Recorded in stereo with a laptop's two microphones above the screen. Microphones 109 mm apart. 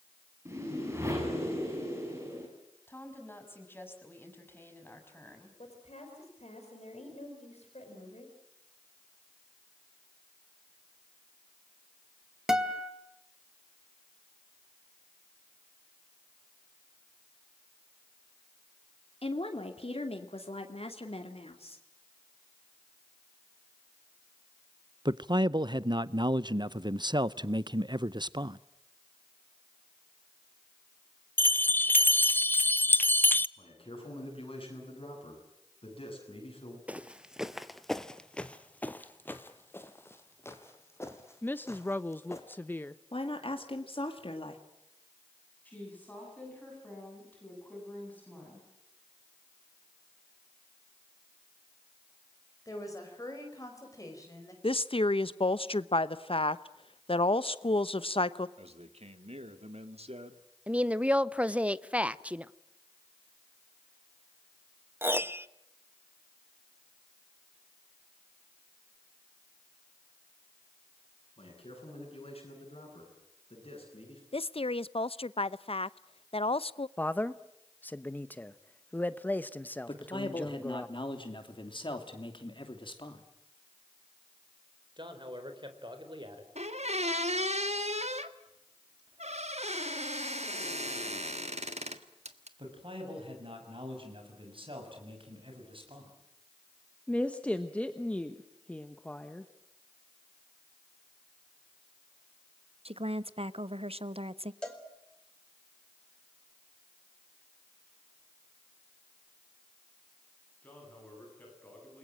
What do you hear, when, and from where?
0.5 s a whoosh: 25° right (ahead or behind), 5.5 m
2.9 s a woman speaking: 20° left (ahead or behind), 5 m
5.6 s a woman speaking: 85° left, 5.5 m
12.5 s a guitar: 5° right (ahead or behind), 2.5 m
19.2 s a woman speaking: 65° left (ahead or behind), 2.5 m
25.1 s a man speaking: 45° right (ahead or behind), 0.5 m
31.4 s a bell: 20° left (ahead or behind), 0.5 m
33.6 s a man speaking: 55° left (ahead or behind), 8.5 m
36.9 s footsteps: 10° right (ahead or behind), 1.0 m; by 42.4 s 25° left (ahead or behind), 3 m
41.4 s a woman speaking: 20° left (ahead or behind), 0.8 m
43.1 s a woman speaking: 55° left (ahead or behind), 2.0 m
45.6 s a woman speaking: 15° left (ahead or behind), 8 m
52.6 s a woman speaking: 30° left (ahead or behind), 5.5 m
54.6 s a woman speaking: 55° left (ahead or behind), 0.9 m
58.6 s a man speaking: 70° right (ahead or behind), 1.8 m
60.7 s a woman speaking: 10° right (ahead or behind), 0.6 m
65.0 s a piano: 20° right (ahead or behind), 0.5 m
71.4 s a man speaking: 60° left (ahead or behind), 9.5 m
74.3 s a woman speaking: 60° left (ahead or behind), 0.7 m
77.0 s a man speaking: 15° left (ahead or behind), 0.9 m
79.9 s a man speaking: 50° left (ahead or behind), 3 m
85.0 s a man speaking: 45° right (ahead or behind), 3.5 m
86.5 s a squeak: 85° right, 1.5 m
92.6 s a man speaking: 55° right (ahead or behind), 6.5 m
97.1 s a woman speaking: 10° left (ahead or behind), 1.0 m
102.8 s a woman speaking: 65° right (ahead or behind), 1.0 m
104.6 s a cowbell: 10° left (ahead or behind), 4 m
110.6 s a man speaking: 15° left (ahead or behind), 10 m